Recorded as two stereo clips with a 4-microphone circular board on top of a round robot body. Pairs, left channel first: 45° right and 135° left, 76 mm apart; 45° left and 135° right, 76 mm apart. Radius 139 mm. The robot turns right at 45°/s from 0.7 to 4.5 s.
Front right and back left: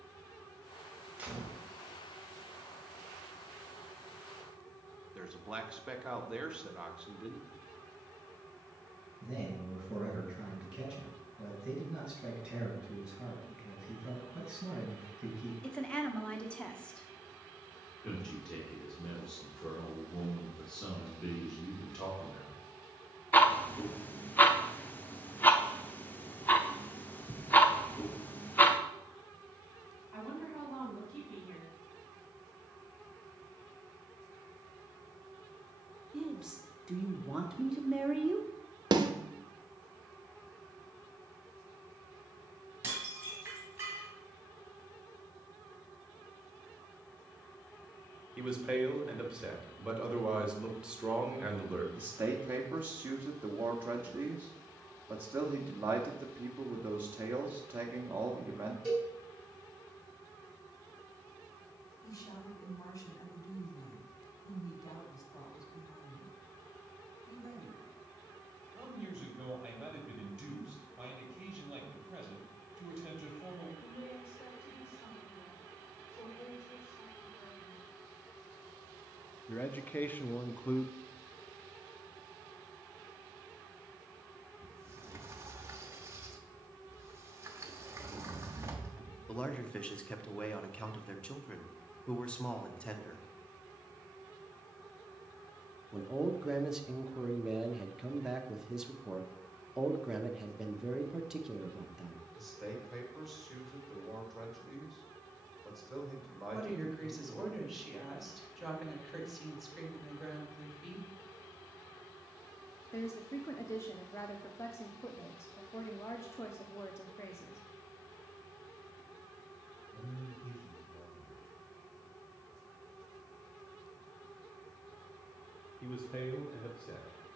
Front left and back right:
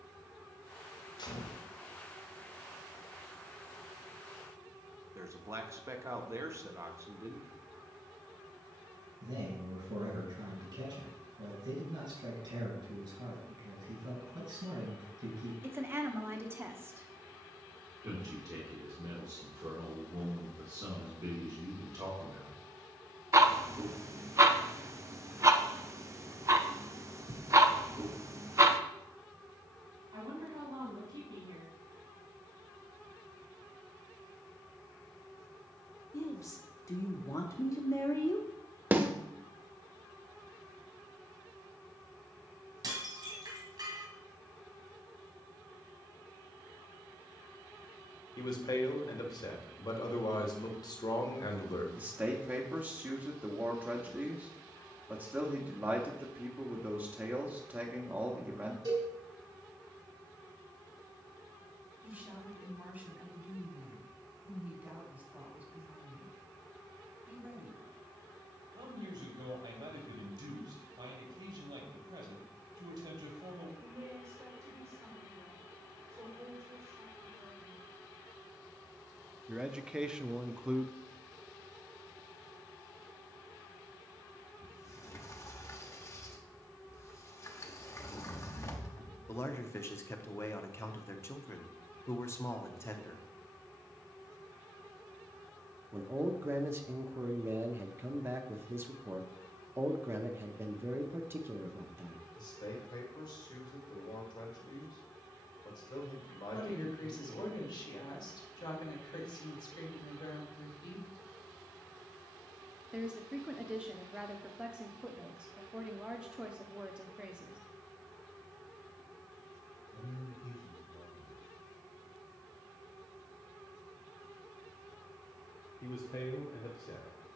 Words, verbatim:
There's a black speck out there, said Oxenden. They were forever trying to catch him, but they did not strike terror to his heart because he felt quite smart enough to keep. It's an animal I detest. Don't you take it as medicine for an old woman with a son as big as you to talk about? I wonder how long they'll keep me here. Hibbs, do you want me to marry you? He was pale and upset, but otherwise looked strong and alert. The state papers suited the war tragedies, but still he delighted the people with those tales, tagging all the events. He shouted in Martian at the Guinea man, whom he doubtless thought was behind him. Be ready. Some years ago, I might have been induced, by an occasion like the present, to attempt a formal... You may expect to be summoned now, so hold your tongue, brethren. Your education will include... The larger fishes kept away on account of their children, who were small and tender. When Old Grammut's inquiry man had come back with his report, Old Grammut had been very particular about them. The state papers suited the war tragedies, but still he delighted... What are your Grace's orders, she asked, dropping a curtsy and scraping the ground with her feet. There is a frequent addition of rather perplexing footnotes, affording large choice of words and phrases. What are indications of all this? He was pale and upset,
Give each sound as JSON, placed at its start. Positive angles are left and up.
{"t": 1.2, "sound": "a gunshot", "azimuth_deg": 65, "distance_m": 1.3}
{"t": 5.2, "sound": "a man speaking", "azimuth_deg": -155, "distance_m": 1.2}
{"t": 9.2, "sound": "a man speaking", "azimuth_deg": -145, "distance_m": 4.5}
{"t": 15.6, "sound": "a woman speaking", "azimuth_deg": -110, "distance_m": 1.4}
{"t": 18.0, "sound": "a man speaking", "azimuth_deg": -120, "distance_m": 2.0}
{"t": 23.3, "sound": "ticking", "azimuth_deg": -100, "distance_m": 0.8}
{"t": 30.1, "sound": "a woman speaking", "azimuth_deg": -125, "distance_m": 4.0}
{"t": 36.1, "sound": "a woman speaking", "azimuth_deg": 60, "distance_m": 1.0}
{"t": 38.9, "sound": "a snare drum", "azimuth_deg": 160, "distance_m": 0.7}
{"t": 42.8, "sound": "dishes clattering", "azimuth_deg": -165, "distance_m": 2.0}
{"t": 48.4, "sound": "a man speaking", "azimuth_deg": 60, "distance_m": 1.6}
{"t": 52.0, "sound": "a man speaking", "azimuth_deg": 180, "distance_m": 1.2}
{"t": 58.9, "sound": "a cowbell", "azimuth_deg": -130, "distance_m": 4.0}
{"t": 62.0, "sound": "a woman speaking", "azimuth_deg": -70, "distance_m": 2.0}
{"t": 68.8, "sound": "a man speaking", "azimuth_deg": -145, "distance_m": 3.0}
{"t": 73.8, "sound": "a woman speaking", "azimuth_deg": -95, "distance_m": 2.5}
{"t": 79.5, "sound": "a man speaking", "azimuth_deg": -70, "distance_m": 0.8}
{"t": 84.6, "sound": "a sliding door", "azimuth_deg": 90, "distance_m": 1.1}
{"t": 89.3, "sound": "a man speaking", "azimuth_deg": 20, "distance_m": 1.1}
{"t": 95.9, "sound": "a man speaking", "azimuth_deg": -150, "distance_m": 1.0}
{"t": 102.3, "sound": "a man speaking", "azimuth_deg": 45, "distance_m": 2.0}
{"t": 106.5, "sound": "a woman speaking", "azimuth_deg": 45, "distance_m": 2.0}
{"t": 112.9, "sound": "a woman speaking", "azimuth_deg": -65, "distance_m": 0.9}
{"t": 119.9, "sound": "a man speaking", "azimuth_deg": 15, "distance_m": 3.0}
{"t": 125.8, "sound": "a man speaking", "azimuth_deg": 20, "distance_m": 1.2}